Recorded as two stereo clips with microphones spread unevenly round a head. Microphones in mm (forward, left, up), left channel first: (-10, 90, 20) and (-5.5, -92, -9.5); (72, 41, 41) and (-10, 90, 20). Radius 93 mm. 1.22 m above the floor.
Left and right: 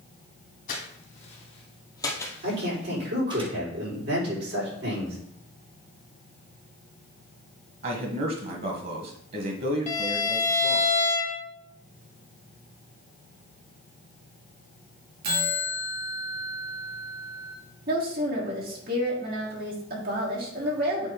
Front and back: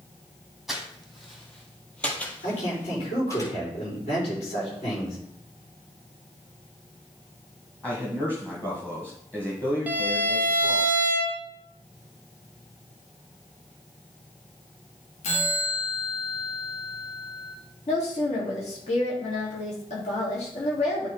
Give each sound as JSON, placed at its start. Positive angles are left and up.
{"t": 0.7, "sound": "footsteps", "azimuth_deg": 55, "distance_m": 3.0}
{"t": 2.4, "sound": "a man speaking", "azimuth_deg": -60, "distance_m": 4.5}
{"t": 7.8, "sound": "a man speaking", "azimuth_deg": -115, "distance_m": 1.2}
{"t": 9.9, "sound": "a violin", "azimuth_deg": 70, "distance_m": 1.1}
{"t": 15.2, "sound": "a bell", "azimuth_deg": -50, "distance_m": 1.4}
{"t": 17.9, "sound": "a woman speaking", "azimuth_deg": -50, "distance_m": 3.0}